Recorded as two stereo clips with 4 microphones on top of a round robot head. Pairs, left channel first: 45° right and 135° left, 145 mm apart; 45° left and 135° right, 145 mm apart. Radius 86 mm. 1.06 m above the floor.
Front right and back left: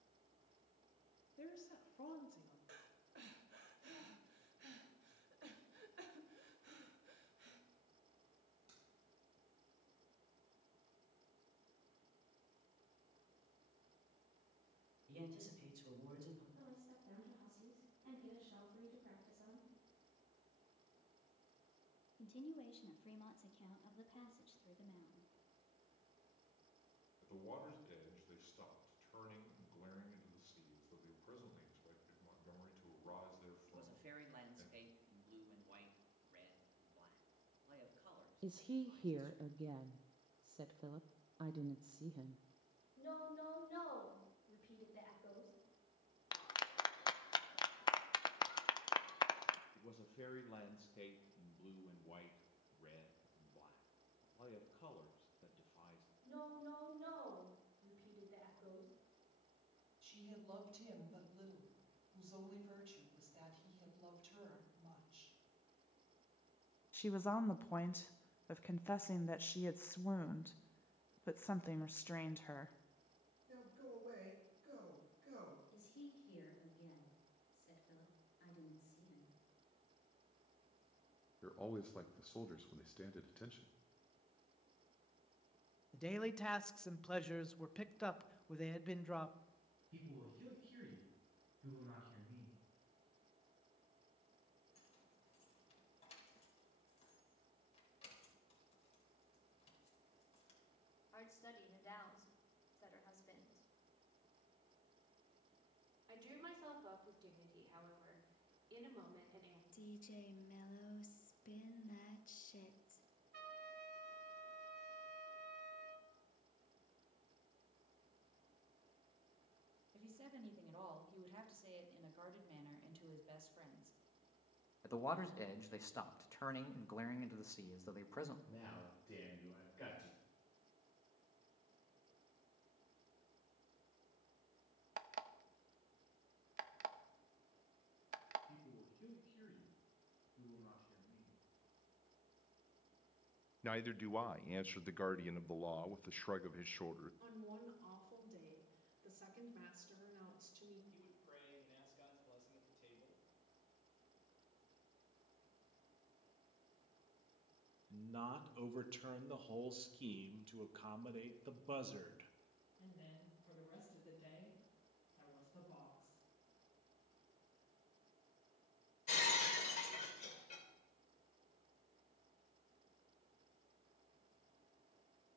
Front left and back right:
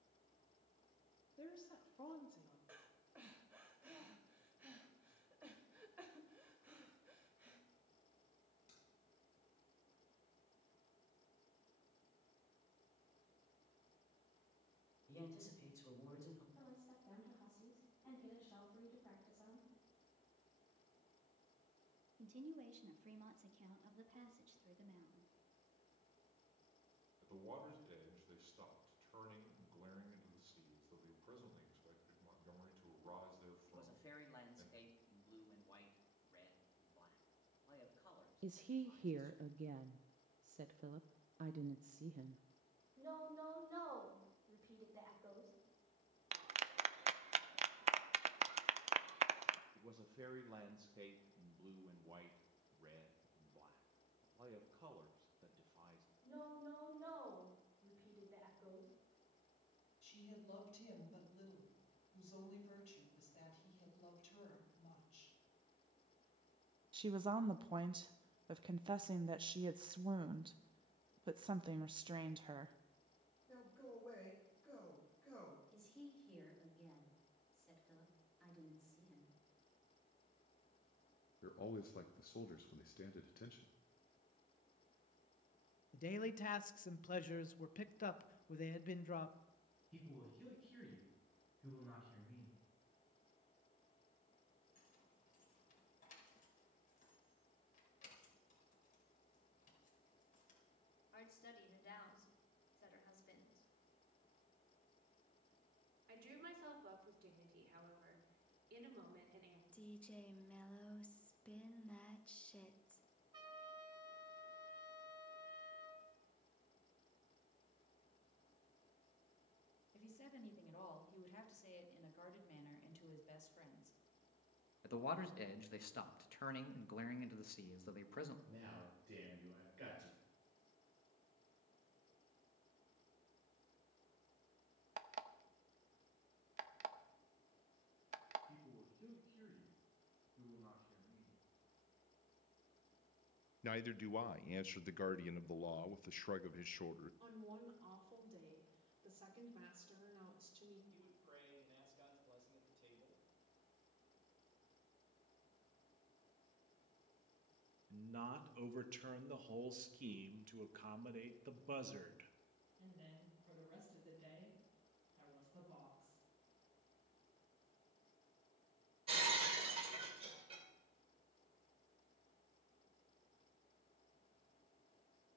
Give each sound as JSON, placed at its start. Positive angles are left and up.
{"t": 1.4, "sound": "a woman speaking", "azimuth_deg": -15, "distance_m": 2.0}
{"t": 2.7, "sound": "breathing", "azimuth_deg": 145, "distance_m": 1.2}
{"t": 8.7, "sound": "a crack", "azimuth_deg": 80, "distance_m": 8.5}
{"t": 15.1, "sound": "a man speaking", "azimuth_deg": 115, "distance_m": 6.0}
{"t": 16.6, "sound": "a woman speaking", "azimuth_deg": 120, "distance_m": 8.5}
{"t": 22.2, "sound": "a woman speaking", "azimuth_deg": -95, "distance_m": 1.4}
{"t": 27.2, "sound": "a man speaking", "azimuth_deg": -85, "distance_m": 3.5}
{"t": 33.7, "sound": "a man speaking", "azimuth_deg": 110, "distance_m": 2.5}
{"t": 38.4, "sound": "a woman speaking", "azimuth_deg": -165, "distance_m": 0.5}
{"t": 43.0, "sound": "a woman speaking", "azimuth_deg": -70, "distance_m": 5.0}
{"t": 46.3, "sound": "a clap", "azimuth_deg": -100, "distance_m": 0.5}
{"t": 49.8, "sound": "a man speaking", "azimuth_deg": -80, "distance_m": 1.2}
{"t": 56.2, "sound": "a woman speaking", "azimuth_deg": 150, "distance_m": 5.5}
{"t": 60.0, "sound": "a woman speaking", "azimuth_deg": 85, "distance_m": 6.5}
{"t": 66.9, "sound": "a woman speaking", "azimuth_deg": -110, "distance_m": 0.5}
{"t": 73.5, "sound": "a man speaking", "azimuth_deg": 120, "distance_m": 5.0}
{"t": 75.7, "sound": "a woman speaking", "azimuth_deg": -45, "distance_m": 7.0}
{"t": 81.4, "sound": "a man speaking", "azimuth_deg": 40, "distance_m": 0.8}
{"t": 85.9, "sound": "a man speaking", "azimuth_deg": 40, "distance_m": 0.8}
{"t": 89.9, "sound": "a man speaking", "azimuth_deg": 135, "distance_m": 8.0}
{"t": 94.8, "sound": "keys jangling", "azimuth_deg": 5, "distance_m": 3.5}
{"t": 101.1, "sound": "a woman speaking", "azimuth_deg": 30, "distance_m": 3.0}
{"t": 106.1, "sound": "a woman speaking", "azimuth_deg": -160, "distance_m": 4.0}
{"t": 109.7, "sound": "a woman speaking", "azimuth_deg": -35, "distance_m": 1.2}
{"t": 113.3, "sound": "a trumpet", "azimuth_deg": 160, "distance_m": 1.9}
{"t": 119.9, "sound": "a woman speaking", "azimuth_deg": 85, "distance_m": 2.0}
{"t": 124.8, "sound": "a man speaking", "azimuth_deg": 30, "distance_m": 1.2}
{"t": 128.5, "sound": "a man speaking", "azimuth_deg": -110, "distance_m": 4.0}
{"t": 135.0, "sound": "an alarm clock", "azimuth_deg": 180, "distance_m": 0.6}
{"t": 138.5, "sound": "a man speaking", "azimuth_deg": -70, "distance_m": 6.5}
{"t": 143.6, "sound": "a man speaking", "azimuth_deg": 35, "distance_m": 0.6}
{"t": 147.2, "sound": "a woman speaking", "azimuth_deg": 170, "distance_m": 3.0}
{"t": 150.9, "sound": "a man speaking", "azimuth_deg": -85, "distance_m": 5.5}
{"t": 157.9, "sound": "a man speaking", "azimuth_deg": -170, "distance_m": 1.2}
{"t": 162.8, "sound": "a woman speaking", "azimuth_deg": -90, "distance_m": 10.0}
{"t": 169.1, "sound": "breaking glass", "azimuth_deg": -85, "distance_m": 2.5}